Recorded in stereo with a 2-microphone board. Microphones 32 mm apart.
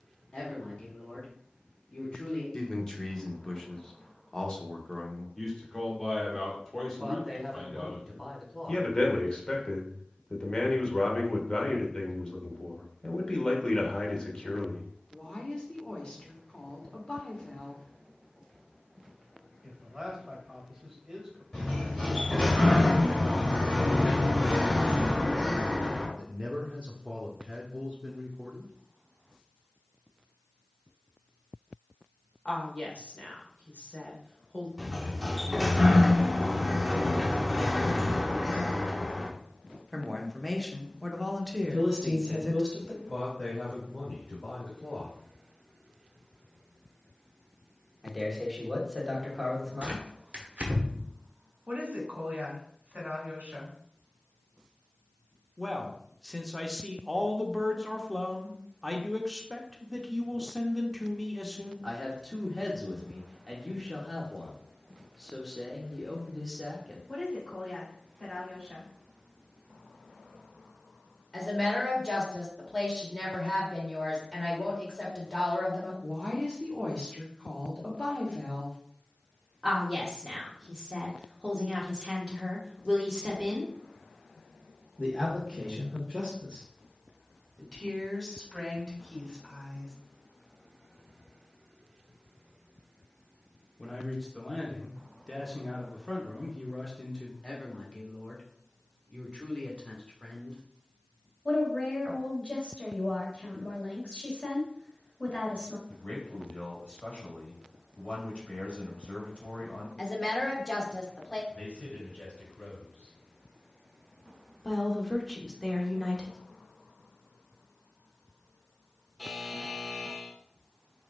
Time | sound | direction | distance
0.3 | a man speaking | 35° left (ahead or behind) | 1.6 m
2.5 | a man speaking | 20° left (ahead or behind) | 0.9 m
5.3 | a man speaking | 10° left (ahead or behind) | 1.4 m
7.0 | a man speaking | centre (ahead or behind) | 1.8 m
8.7 | a man speaking | 30° left (ahead or behind) | 1.1 m
15.1 | a woman speaking | 30° left (ahead or behind) | 1.1 m
19.6 | a man speaking | 15° right (ahead or behind) | 1.7 m
21.5 | a sliding door | 25° left (ahead or behind) | 2 m
26.2 | a man speaking | 30° right (ahead or behind) | 0.8 m
32.5 | a woman speaking | 40° left (ahead or behind) | 1.1 m
34.8 | a sliding door | 20° right (ahead or behind) | 0.7 m
39.9 | a woman speaking | centre (ahead or behind) | 0.7 m
41.6 | a woman speaking | 5° left (ahead or behind) | 2 m
43.1 | a man speaking | 40° left (ahead or behind) | 1.6 m
48.0 | a man speaking | 5° right (ahead or behind) | 1.3 m
49.8 | tearing paper | 40° right (ahead or behind) | 1.0 m
51.7 | a woman speaking | 50° right (ahead or behind) | 1.6 m
55.6 | a man speaking | 10° right (ahead or behind) | 0.7 m
61.8 | a man speaking | centre (ahead or behind) | 0.8 m
67.1 | a woman speaking | 35° left (ahead or behind) | 2.5 m
71.3 | a woman speaking | 20° left (ahead or behind) | 1.5 m
76.0 | a woman speaking | 15° left (ahead or behind) | 1.1 m
79.6 | a woman speaking | 15° right (ahead or behind) | 1.1 m
85.0 | a man speaking | 15° right (ahead or behind) | 1.3 m
87.6 | a woman speaking | 25° left (ahead or behind) | 2.5 m
93.8 | a man speaking | 10° left (ahead or behind) | 0.7 m
97.4 | a man speaking | 30° left (ahead or behind) | 1.2 m
101.5 | a woman speaking | 35° left (ahead or behind) | 1.9 m
105.9 | a man speaking | 40° left (ahead or behind) | 2 m
110.0 | a woman speaking | 20° left (ahead or behind) | 1.0 m
111.5 | a man speaking | 45° left (ahead or behind) | 1.5 m
114.6 | a woman speaking | 10° left (ahead or behind) | 0.9 m
119.2 | a buzzer | 5° right (ahead or behind) | 1.1 m